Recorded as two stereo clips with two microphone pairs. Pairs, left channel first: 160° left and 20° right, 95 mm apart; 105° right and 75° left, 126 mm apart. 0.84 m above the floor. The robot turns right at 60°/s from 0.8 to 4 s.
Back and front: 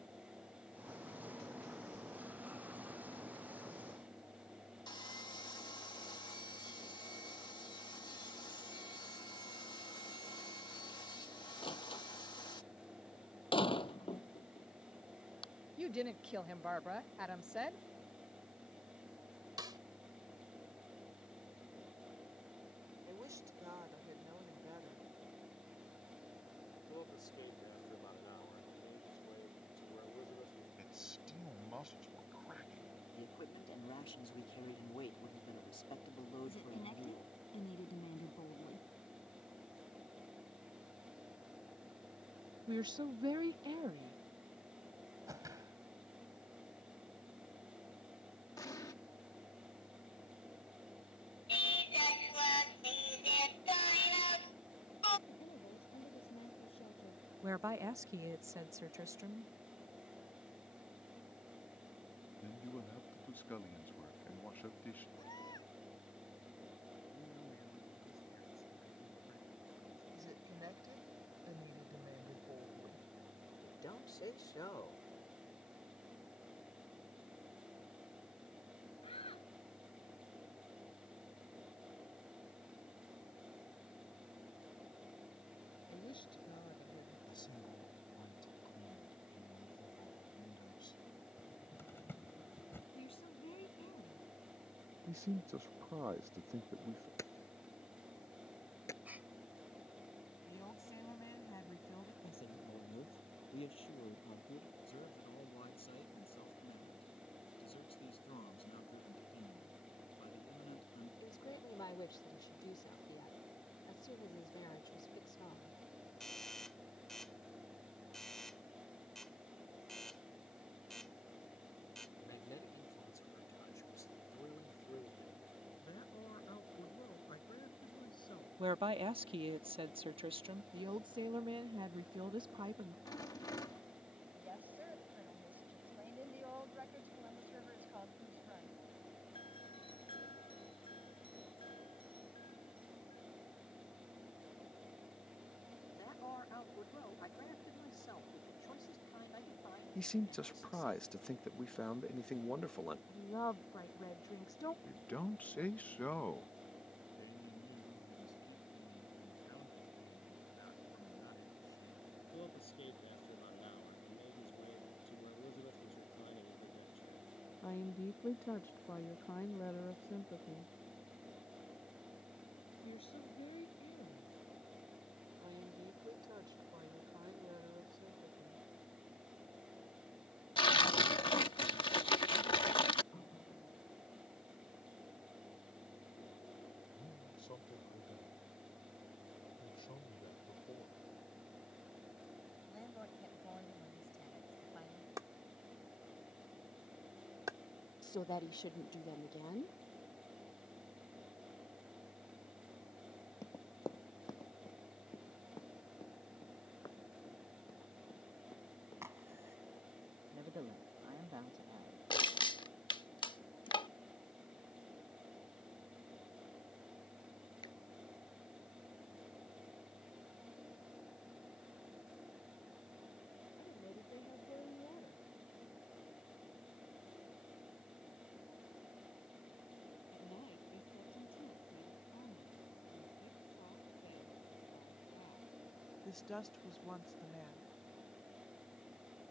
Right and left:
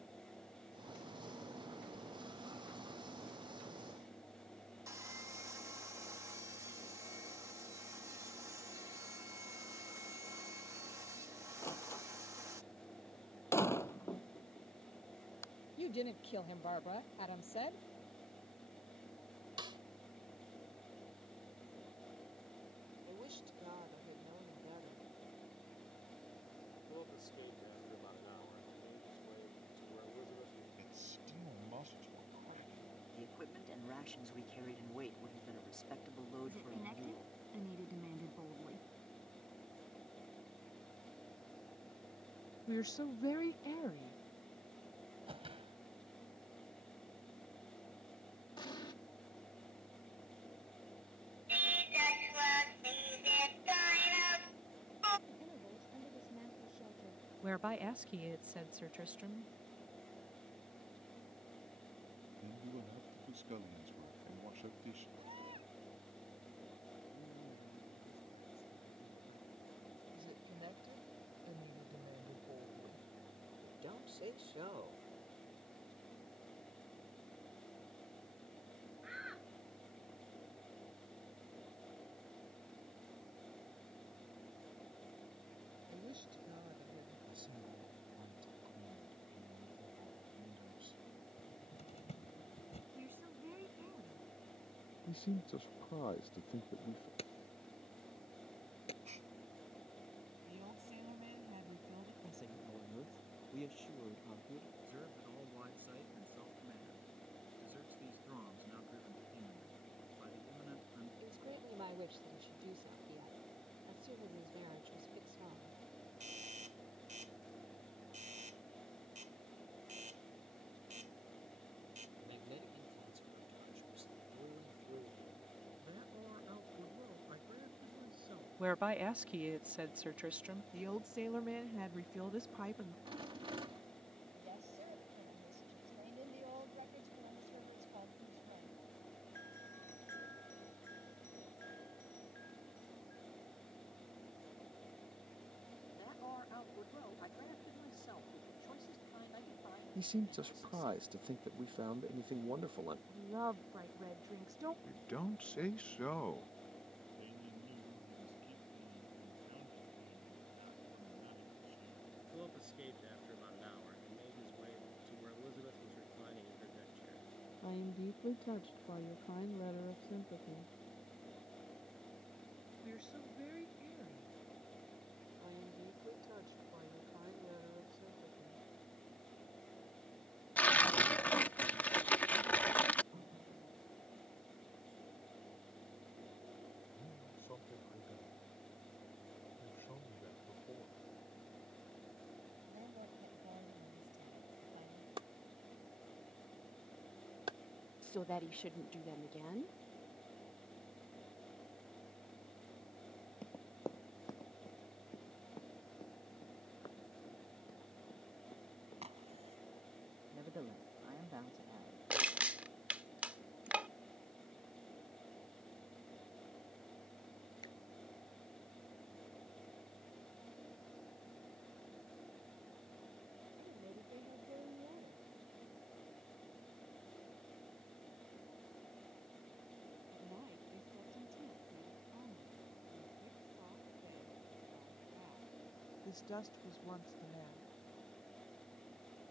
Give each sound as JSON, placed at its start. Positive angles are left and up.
{"t": 4.9, "sound": "sawing", "azimuth_deg": 135}
{"t": 11.6, "sound": "a door slam", "azimuth_deg": -175}
{"t": 15.8, "sound": "a woman speaking", "azimuth_deg": -100}
{"t": 19.6, "sound": "a snare drum", "azimuth_deg": 25}
{"t": 23.1, "sound": "a woman speaking", "azimuth_deg": 35}
{"t": 26.9, "sound": "a man speaking", "azimuth_deg": -160}
{"t": 30.8, "sound": "a man speaking", "azimuth_deg": 65}
{"t": 33.1, "sound": "a man speaking", "azimuth_deg": 170}
{"t": 36.5, "sound": "a woman speaking", "azimuth_deg": 150}
{"t": 42.7, "sound": "a woman speaking", "azimuth_deg": -50}
{"t": 45.3, "sound": "a whoosh", "azimuth_deg": 30}
{"t": 48.6, "sound": "an explosion", "azimuth_deg": -155}
{"t": 51.5, "sound": "singing", "azimuth_deg": 150}
{"t": 55.3, "sound": "a woman speaking", "azimuth_deg": 160}
{"t": 57.4, "sound": "a woman speaking", "azimuth_deg": 0}
{"t": 62.4, "sound": "a man speaking", "azimuth_deg": 90}
{"t": 65.2, "sound": "a baby crying", "azimuth_deg": 115}
{"t": 67.1, "sound": "a man speaking", "azimuth_deg": -145}
{"t": 70.1, "sound": "a woman speaking", "azimuth_deg": 25}
{"t": 73.6, "sound": "a man speaking", "azimuth_deg": 115}
{"t": 79.0, "sound": "a shout", "azimuth_deg": 160}
{"t": 85.9, "sound": "a woman speaking", "azimuth_deg": 125}
{"t": 87.3, "sound": "a man speaking", "azimuth_deg": 120}
{"t": 91.4, "sound": "a cupboard door", "azimuth_deg": -135}
{"t": 92.9, "sound": "a woman speaking", "azimuth_deg": 150}
{"t": 95.1, "sound": "a man speaking", "azimuth_deg": -75}
{"t": 97.2, "sound": "hammering", "azimuth_deg": -145}
{"t": 99.0, "sound": "a gasp", "azimuth_deg": 50}
{"t": 100.5, "sound": "a woman speaking", "azimuth_deg": 100}
{"t": 102.2, "sound": "a man speaking", "azimuth_deg": 165}
{"t": 104.9, "sound": "a man speaking", "azimuth_deg": 150}
{"t": 111.2, "sound": "a woman speaking", "azimuth_deg": 120}
{"t": 116.2, "sound": "a doorbell", "azimuth_deg": 75}
{"t": 122.2, "sound": "a man speaking", "azimuth_deg": 105}
{"t": 125.8, "sound": "a man speaking", "azimuth_deg": 125}
{"t": 128.6, "sound": "a woman speaking", "azimuth_deg": -5}
{"t": 130.7, "sound": "a woman speaking", "azimuth_deg": -10}
{"t": 133.1, "sound": "a rattle", "azimuth_deg": 120}
{"t": 134.4, "sound": "a woman speaking", "azimuth_deg": 50}
{"t": 139.3, "sound": "a doorbell", "azimuth_deg": -175}
{"t": 145.9, "sound": "a man speaking", "azimuth_deg": -160}
{"t": 149.9, "sound": "a man speaking", "azimuth_deg": 80}
{"t": 153.1, "sound": "a woman speaking", "azimuth_deg": 130}
{"t": 154.8, "sound": "a man speaking", "azimuth_deg": -160}
{"t": 157.2, "sound": "a man speaking", "azimuth_deg": 105}
{"t": 162.3, "sound": "a man speaking", "azimuth_deg": 155}
{"t": 167.6, "sound": "a woman speaking", "azimuth_deg": -140}
{"t": 172.8, "sound": "a woman speaking", "azimuth_deg": 160}
{"t": 175.4, "sound": "a woman speaking", "azimuth_deg": 15}
{"t": 180.6, "sound": "tearing paper", "azimuth_deg": 180}
{"t": 183.1, "sound": "a running tap", "azimuth_deg": 110}
{"t": 186.9, "sound": "a man speaking", "azimuth_deg": 180}
{"t": 192.7, "sound": "a woman speaking", "azimuth_deg": 75}
{"t": 195.2, "sound": "chopping", "azimuth_deg": 30}
{"t": 198.0, "sound": "a woman speaking", "azimuth_deg": 180}
{"t": 203.4, "sound": "running footsteps", "azimuth_deg": -175}
{"t": 209.0, "sound": "a crack", "azimuth_deg": 40}
{"t": 210.3, "sound": "a man speaking", "azimuth_deg": 15}
{"t": 212.1, "sound": "crushing", "azimuth_deg": 155}
{"t": 217.6, "sound": "a finger snap", "azimuth_deg": -160}
{"t": 223.6, "sound": "a woman speaking", "azimuth_deg": 115}
{"t": 230.1, "sound": "a woman speaking", "azimuth_deg": 140}
{"t": 236.1, "sound": "a woman speaking", "azimuth_deg": -120}